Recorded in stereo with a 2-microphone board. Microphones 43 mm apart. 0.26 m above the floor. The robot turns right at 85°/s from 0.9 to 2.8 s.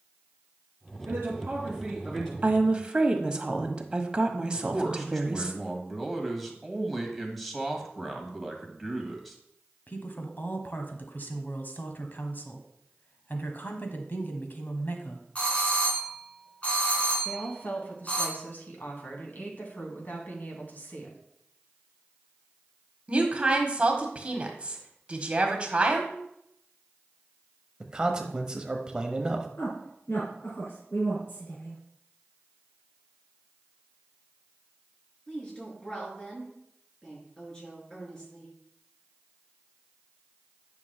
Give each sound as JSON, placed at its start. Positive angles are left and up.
{"t": 1.1, "sound": "a man speaking", "azimuth_deg": -80, "distance_m": 3.0}
{"t": 2.4, "sound": "a woman speaking", "azimuth_deg": -65, "distance_m": 1.2}
{"t": 4.5, "sound": "a man speaking", "side_deg": 0, "distance_m": 1.6}
{"t": 9.9, "sound": "a woman speaking", "side_deg": 50, "distance_m": 1.3}
{"t": 15.3, "sound": "a doorbell", "side_deg": 30, "distance_m": 4.0}
{"t": 17.2, "sound": "a woman speaking", "side_deg": 45, "distance_m": 2.5}
{"t": 23.1, "sound": "a woman speaking", "side_deg": -25, "distance_m": 1.5}
{"t": 27.8, "sound": "a man speaking", "side_deg": -20, "distance_m": 1.1}
{"t": 29.6, "sound": "a woman speaking", "side_deg": 65, "distance_m": 4.0}
{"t": 35.3, "sound": "a woman speaking", "side_deg": 20, "distance_m": 5.0}